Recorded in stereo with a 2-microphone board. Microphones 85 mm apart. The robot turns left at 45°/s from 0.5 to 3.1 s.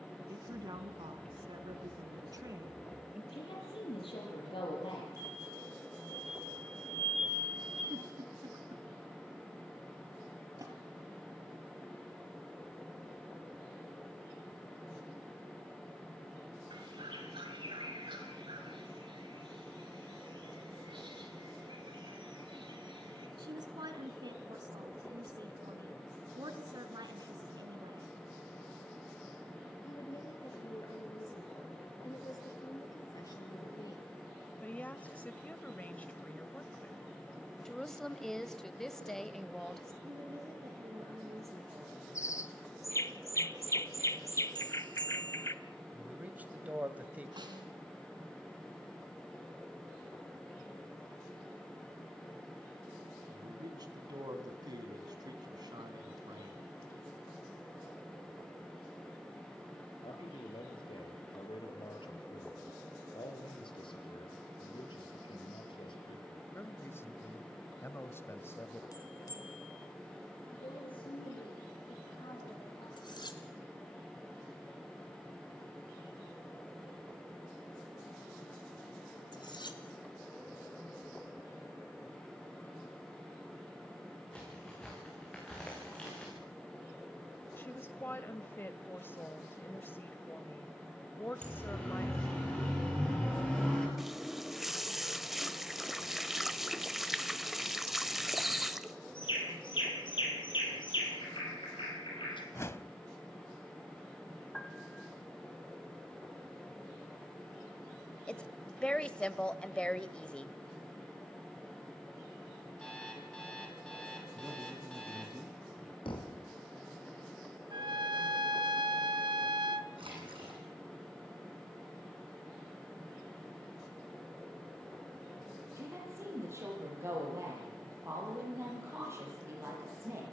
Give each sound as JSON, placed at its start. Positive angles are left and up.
{"t": 0.3, "sound": "a woman speaking", "azimuth_deg": -50, "distance_m": 2.5}
{"t": 3.3, "sound": "a woman speaking", "side_deg": 80, "distance_m": 7.5}
{"t": 5.2, "sound": "an explosion", "side_deg": 35, "distance_m": 5.5}
{"t": 7.9, "sound": "a giggle", "side_deg": -45, "distance_m": 1.6}
{"t": 10.6, "sound": "a splash", "side_deg": -45, "distance_m": 4.0}
{"t": 16.7, "sound": "a bird", "side_deg": -70, "distance_m": 4.5}
{"t": 23.4, "sound": "a woman speaking", "side_deg": -55, "distance_m": 2.5}
{"t": 29.8, "sound": "a woman speaking", "side_deg": 45, "distance_m": 5.0}
{"t": 34.6, "sound": "a woman speaking", "side_deg": 20, "distance_m": 0.9}
{"t": 37.6, "sound": "a woman speaking", "side_deg": 5, "distance_m": 1.1}
{"t": 40.0, "sound": "a woman speaking", "side_deg": -35, "distance_m": 6.0}
{"t": 42.1, "sound": "a bird", "side_deg": 35, "distance_m": 1.0}
{"t": 44.5, "sound": "a bell", "side_deg": -70, "distance_m": 0.9}
{"t": 45.9, "sound": "a man speaking", "side_deg": -20, "distance_m": 1.6}
{"t": 47.4, "sound": "a snare drum", "side_deg": -60, "distance_m": 3.0}
{"t": 53.3, "sound": "a man speaking", "side_deg": -55, "distance_m": 3.0}
{"t": 60.0, "sound": "a man speaking", "side_deg": 80, "distance_m": 5.0}
{"t": 66.5, "sound": "a man speaking", "side_deg": 30, "distance_m": 1.0}
{"t": 68.9, "sound": "a bell", "side_deg": 45, "distance_m": 3.0}
{"t": 70.5, "sound": "a woman speaking", "side_deg": 80, "distance_m": 9.0}
{"t": 73.0, "sound": "cutlery clinking", "side_deg": 65, "distance_m": 2.0}
{"t": 79.3, "sound": "cutlery clinking", "side_deg": 60, "distance_m": 2.0}
{"t": 84.3, "sound": "a crack", "side_deg": 10, "distance_m": 9.5}
{"t": 87.6, "sound": "a woman speaking", "side_deg": 25, "distance_m": 1.1}
{"t": 91.4, "sound": "a siren", "side_deg": 10, "distance_m": 8.5}
{"t": 94.0, "sound": "a running tap", "side_deg": -5, "distance_m": 0.7}
{"t": 98.3, "sound": "a bird", "side_deg": 65, "distance_m": 4.0}
{"t": 102.5, "sound": "a whoosh", "side_deg": 35, "distance_m": 0.6}
{"t": 104.5, "sound": "a piano", "side_deg": 5, "distance_m": 2.5}
{"t": 108.3, "sound": "a woman speaking", "side_deg": 15, "distance_m": 1.0}
{"t": 112.8, "sound": "an alarm clock", "side_deg": 10, "distance_m": 5.5}
{"t": 114.3, "sound": "a man speaking", "side_deg": -10, "distance_m": 5.0}
{"t": 116.0, "sound": "a thud", "side_deg": 85, "distance_m": 4.5}
{"t": 117.7, "sound": "a trumpet", "side_deg": -70, "distance_m": 1.4}
{"t": 120.0, "sound": "a splash", "side_deg": -80, "distance_m": 9.5}
{"t": 125.8, "sound": "a woman speaking", "side_deg": -35, "distance_m": 10.0}